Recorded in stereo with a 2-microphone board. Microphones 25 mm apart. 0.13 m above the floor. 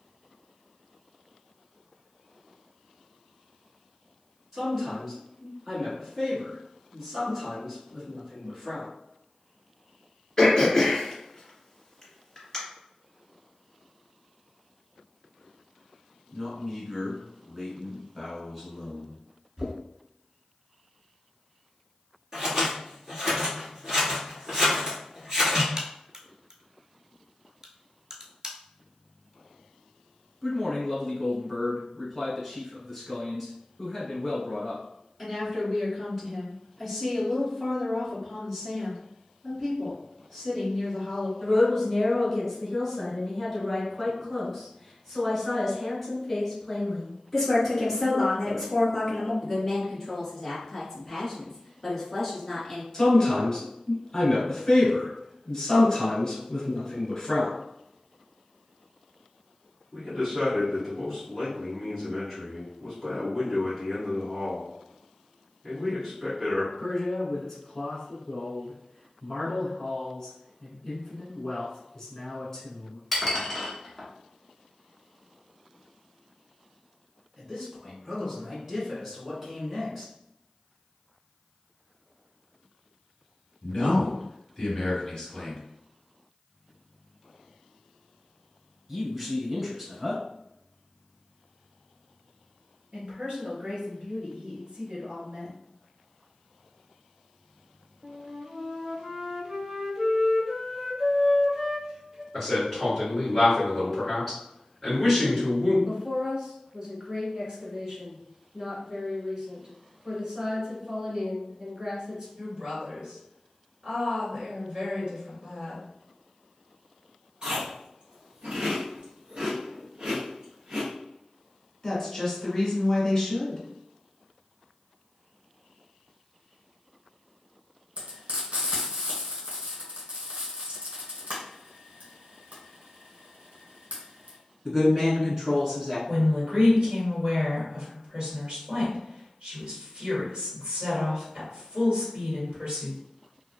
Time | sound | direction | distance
4.5 | a man speaking | 20° right (ahead or behind) | 1.7 m
10.4 | throat clearing | 25° left (ahead or behind) | 1.8 m
16.3 | a man speaking | 15° right (ahead or behind) | 1.1 m
19.6 | knocking | 30° right (ahead or behind) | 1.0 m
22.3 | scissors | 25° right (ahead or behind) | 1.5 m
25.8 | a crack | 25° right (ahead or behind) | 0.5 m
30.4 | a man speaking | 10° right (ahead or behind) | 1.2 m
35.2 | a woman speaking | 5° left (ahead or behind) | 1.6 m
41.4 | a woman speaking | centre (ahead or behind) | 1.1 m
47.3 | a woman speaking | 5° left (ahead or behind) | 1.6 m
49.4 | a woman speaking | 20° left (ahead or behind) | 1.2 m
52.9 | a man speaking | 20° left (ahead or behind) | 1.1 m
59.9 | a man speaking | centre (ahead or behind) | 1.5 m
66.8 | a man speaking | 25° left (ahead or behind) | 1.1 m
73.1 | dishes clattering | 5° left (ahead or behind) | 0.9 m
77.4 | a man speaking | 20° right (ahead or behind) | 1.5 m
83.6 | a man speaking | 20° left (ahead or behind) | 1.9 m
88.9 | a man speaking | 5° right (ahead or behind) | 1.2 m
92.9 | a woman speaking | 50° right (ahead or behind) | 1.9 m
98.0 | a flute | 20° right (ahead or behind) | 0.5 m
102.3 | a man speaking | 5° left (ahead or behind) | 1.8 m
105.8 | a woman speaking | 30° right (ahead or behind) | 1.2 m
112.4 | a woman speaking | 40° right (ahead or behind) | 1.8 m
117.4 | chewing | 40° right (ahead or behind) | 1.5 m
121.8 | a woman speaking | 25° left (ahead or behind) | 1.2 m
128.0 | frying | 75° right (ahead or behind) | 1.6 m
134.7 | a woman speaking | 25° right (ahead or behind) | 1.2 m
136.1 | a woman speaking | 40° right (ahead or behind) | 1.8 m